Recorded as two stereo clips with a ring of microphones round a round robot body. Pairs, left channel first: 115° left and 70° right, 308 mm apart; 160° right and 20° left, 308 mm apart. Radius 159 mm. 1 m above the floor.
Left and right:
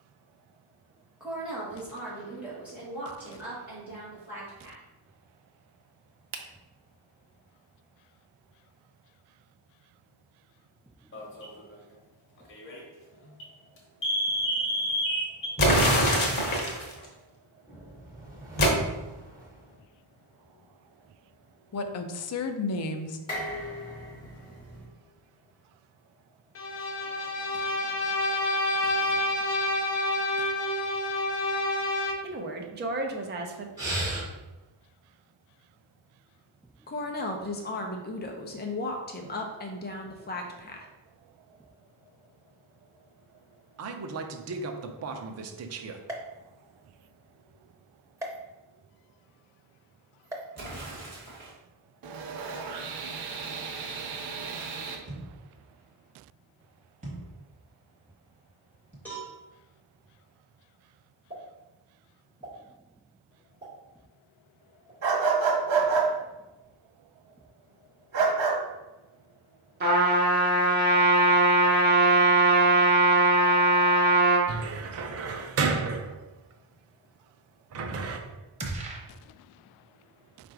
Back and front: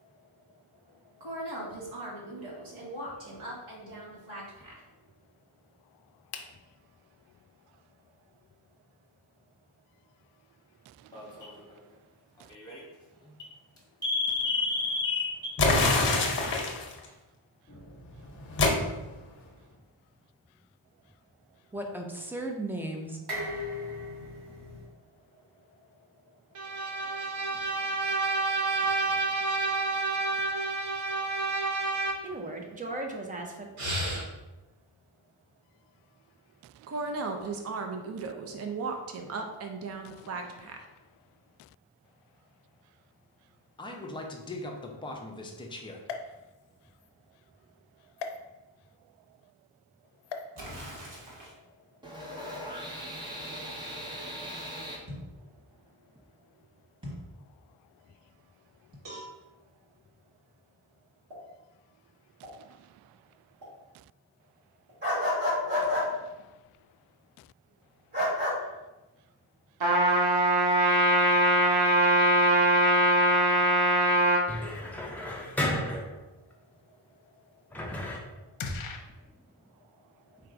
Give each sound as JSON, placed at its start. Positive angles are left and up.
{"t": 1.2, "sound": "a woman speaking", "azimuth_deg": 20, "distance_m": 1.4}
{"t": 6.3, "sound": "a finger snap", "azimuth_deg": -115, "distance_m": 0.5}
{"t": 11.1, "sound": "an alarm", "azimuth_deg": 130, "distance_m": 1.2}
{"t": 15.6, "sound": "an explosion", "azimuth_deg": 160, "distance_m": 0.7}
{"t": 17.7, "sound": "a whoosh", "azimuth_deg": -140, "distance_m": 0.7}
{"t": 21.7, "sound": "a woman speaking", "azimuth_deg": 105, "distance_m": 0.5}
{"t": 23.3, "sound": "dishes clattering", "azimuth_deg": 35, "distance_m": 2.0}
{"t": 26.6, "sound": "a violin", "azimuth_deg": 65, "distance_m": 0.5}
{"t": 32.2, "sound": "a woman speaking", "azimuth_deg": -30, "distance_m": 0.7}
{"t": 33.8, "sound": "breathing", "azimuth_deg": 10, "distance_m": 2.0}
{"t": 36.9, "sound": "a woman speaking", "azimuth_deg": 55, "distance_m": 0.5}
{"t": 43.8, "sound": "a man speaking", "azimuth_deg": -85, "distance_m": 0.6}
{"t": 46.1, "sound": "a pop", "azimuth_deg": -150, "distance_m": 0.5}
{"t": 50.5, "sound": "an explosion", "azimuth_deg": -5, "distance_m": 1.5}
{"t": 52.0, "sound": "sawing", "azimuth_deg": -55, "distance_m": 0.8}
{"t": 55.1, "sound": "a thud", "azimuth_deg": -30, "distance_m": 0.9}
{"t": 59.0, "sound": "a cowbell", "azimuth_deg": 30, "distance_m": 1.7}
{"t": 61.3, "sound": "a pop", "azimuth_deg": 5, "distance_m": 2.5}
{"t": 65.0, "sound": "a dog barking", "azimuth_deg": -35, "distance_m": 1.6}
{"t": 69.8, "sound": "a trumpet", "azimuth_deg": -10, "distance_m": 1.0}
{"t": 74.5, "sound": "a cupboard door", "azimuth_deg": -75, "distance_m": 0.6}
{"t": 78.6, "sound": "a gunshot", "azimuth_deg": -135, "distance_m": 0.7}